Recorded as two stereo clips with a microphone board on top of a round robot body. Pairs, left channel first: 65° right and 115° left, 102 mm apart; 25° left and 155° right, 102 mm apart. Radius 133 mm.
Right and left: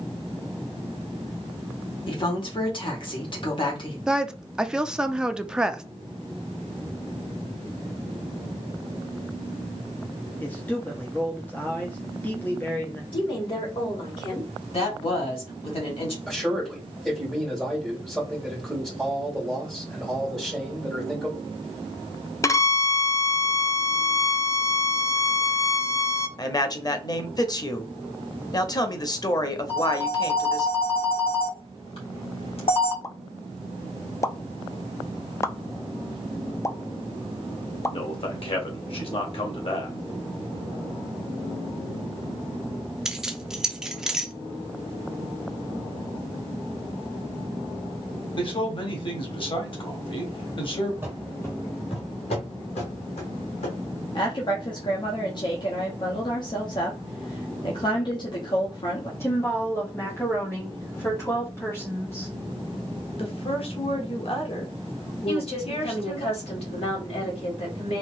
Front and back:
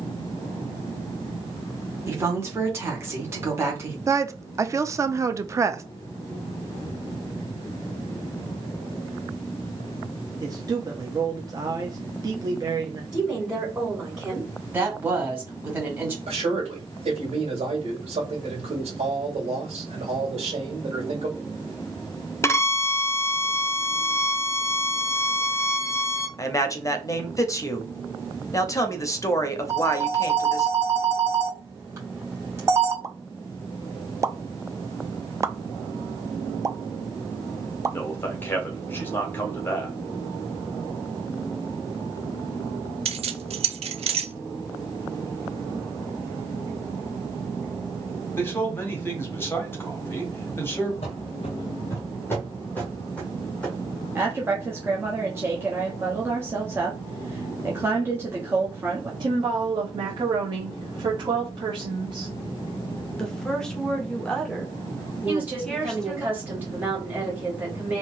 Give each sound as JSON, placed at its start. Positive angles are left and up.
{"t": 2.1, "sound": "a woman speaking", "azimuth_deg": -95, "distance_m": 2.5}
{"t": 4.1, "sound": "a woman speaking", "azimuth_deg": -175, "distance_m": 0.8}
{"t": 10.4, "sound": "a man speaking", "azimuth_deg": -130, "distance_m": 1.1}
{"t": 13.1, "sound": "a woman speaking", "azimuth_deg": -80, "distance_m": 3.0}
{"t": 14.7, "sound": "a woman speaking", "azimuth_deg": -85, "distance_m": 3.5}
{"t": 16.3, "sound": "a man speaking", "azimuth_deg": -160, "distance_m": 2.5}
{"t": 22.4, "sound": "a violin", "azimuth_deg": -25, "distance_m": 0.7}
{"t": 26.4, "sound": "a man speaking", "azimuth_deg": -30, "distance_m": 1.0}
{"t": 29.7, "sound": "a phone ringing", "azimuth_deg": -90, "distance_m": 3.5}
{"t": 33.0, "sound": "a pop", "azimuth_deg": -110, "distance_m": 0.7}
{"t": 37.9, "sound": "a man speaking", "azimuth_deg": -45, "distance_m": 1.8}
{"t": 43.0, "sound": "keys jangling", "azimuth_deg": -165, "distance_m": 0.7}
{"t": 48.4, "sound": "a man speaking", "azimuth_deg": -45, "distance_m": 1.9}
{"t": 51.0, "sound": "running footsteps", "azimuth_deg": 45, "distance_m": 0.6}
{"t": 54.1, "sound": "a woman speaking", "azimuth_deg": -95, "distance_m": 1.1}
{"t": 59.2, "sound": "a woman speaking", "azimuth_deg": -125, "distance_m": 1.7}
{"t": 63.2, "sound": "a woman speaking", "azimuth_deg": -60, "distance_m": 1.6}
{"t": 65.3, "sound": "a woman speaking", "azimuth_deg": -85, "distance_m": 3.0}